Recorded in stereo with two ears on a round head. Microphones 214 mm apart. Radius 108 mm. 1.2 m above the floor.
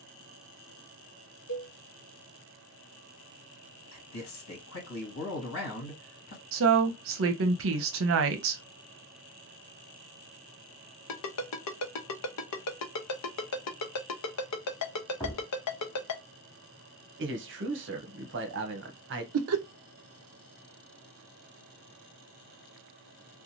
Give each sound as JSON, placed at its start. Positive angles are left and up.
{"t": 1.5, "sound": "a cowbell", "side_deg": 60, "distance_m": 1.0}
{"t": 3.9, "sound": "a man speaking", "side_deg": 70, "distance_m": 1.4}
{"t": 6.5, "sound": "a woman speaking", "side_deg": -60, "distance_m": 0.6}
{"t": 11.1, "sound": "a ringtone", "side_deg": 75, "distance_m": 0.7}
{"t": 15.2, "sound": "a thud", "side_deg": 10, "distance_m": 1.4}
{"t": 17.2, "sound": "a man speaking", "side_deg": -50, "distance_m": 0.8}
{"t": 19.3, "sound": "laughter", "side_deg": -65, "distance_m": 0.5}